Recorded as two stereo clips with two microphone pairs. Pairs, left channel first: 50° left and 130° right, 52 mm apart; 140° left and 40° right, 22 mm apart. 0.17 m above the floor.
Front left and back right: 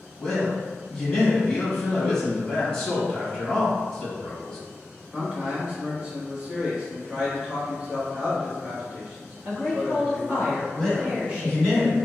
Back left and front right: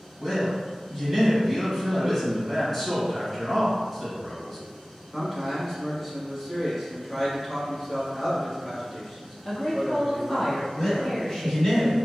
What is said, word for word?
Well, you know, the old fellow isn't the bad sort after all, said Rose. Sometimes Murchison was serious and tried to talk himself out of his agitations. A great ball of fire, with hair shaking. You know,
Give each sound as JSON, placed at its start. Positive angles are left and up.
{"t": 0.2, "sound": "a man speaking", "azimuth_deg": 5, "distance_m": 1.6}
{"t": 5.1, "sound": "a man speaking", "azimuth_deg": -130, "distance_m": 1.2}
{"t": 9.4, "sound": "a man speaking", "azimuth_deg": -170, "distance_m": 1.1}
{"t": 10.8, "sound": "a man speaking", "azimuth_deg": 145, "distance_m": 1.9}